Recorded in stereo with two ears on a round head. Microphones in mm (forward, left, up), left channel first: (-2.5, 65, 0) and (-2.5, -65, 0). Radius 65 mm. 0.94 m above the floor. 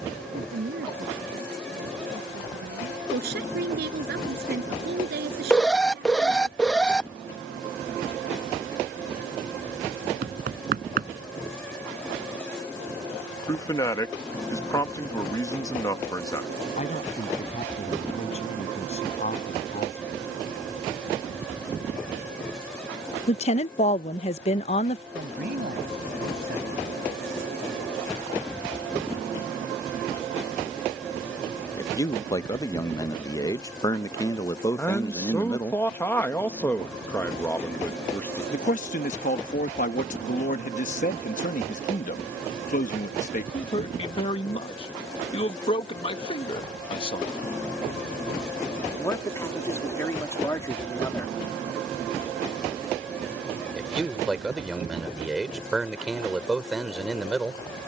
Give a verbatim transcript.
Chaperone gave him up and spent the whole day at the shop. True fanatic, his promptings were reasons enough for his act. I want to be protected and attention because so often falls. Lieutenant Baldwin has been on the phone. You, like other young men of the age, burn the candle at both ends and in the middle. Fought I also, cried Robin Hood. The question is called forth by what the Lord had just said concerning his kingdom, closing with the statement. You hurt me very much. You have broken my finger, I saw. One of the packages was very much larger than the other. If you, like other young men of the age, burn the candle at both ends and in the middle,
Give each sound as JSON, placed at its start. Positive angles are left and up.
{"t": 0.2, "sound": "a woman speaking", "side_deg": -75}
{"t": 3.1, "sound": "a woman speaking", "side_deg": -75}
{"t": 5.5, "sound": "an alarm", "side_deg": 5}
{"t": 10.2, "sound": "knocking", "side_deg": -65}
{"t": 13.5, "sound": "a man speaking", "side_deg": 20}
{"t": 16.8, "sound": "a woman speaking", "side_deg": 45}
{"t": 23.3, "sound": "a woman speaking", "side_deg": 40}
{"t": 25.1, "sound": "a man speaking", "side_deg": -70}
{"t": 31.8, "sound": "a man speaking", "side_deg": 25}
{"t": 34.8, "sound": "a man speaking", "side_deg": 15}
{"t": 38.5, "sound": "a man speaking", "side_deg": 55}
{"t": 43.5, "sound": "a man speaking", "side_deg": 35}
{"t": 49.0, "sound": "a man speaking", "side_deg": 20}
{"t": 53.8, "sound": "a man speaking", "side_deg": -5}